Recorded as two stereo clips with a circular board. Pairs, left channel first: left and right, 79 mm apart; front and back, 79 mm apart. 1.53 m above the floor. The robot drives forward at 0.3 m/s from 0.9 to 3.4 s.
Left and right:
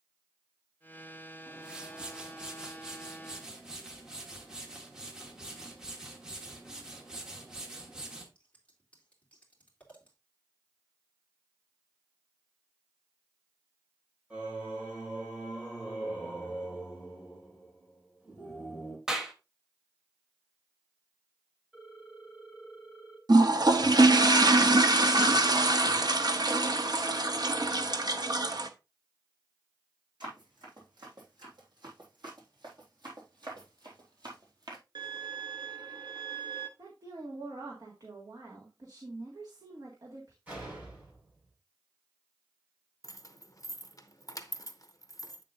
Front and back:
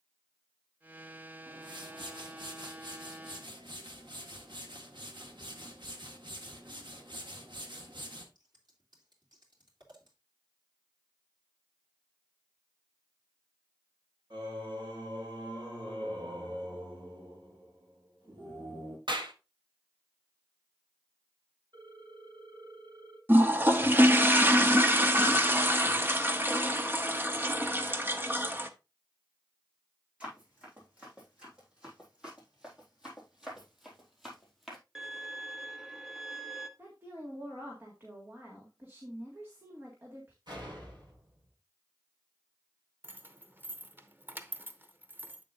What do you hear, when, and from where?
1.5 s a whoosh: 170° right, 1.2 m
8.3 s scissors: 160° left, 3 m
14.3 s singing: 165° right, 4 m
19.1 s a clap: 175° right, 1.0 m
21.7 s a ringtone: 175° right, 4 m
23.3 s a toilet flushing: 115° right, 0.8 m
30.2 s running footsteps: 105° right, 5.5 m; by 34.8 s 90° right, 3 m
35.0 s a violin: 95° right, 0.9 m
36.8 s a woman speaking: 120° right, 1.9 m
40.5 s an explosion: 155° right, 6.5 m
43.0 s keys jangling: 120° left, 0.8 m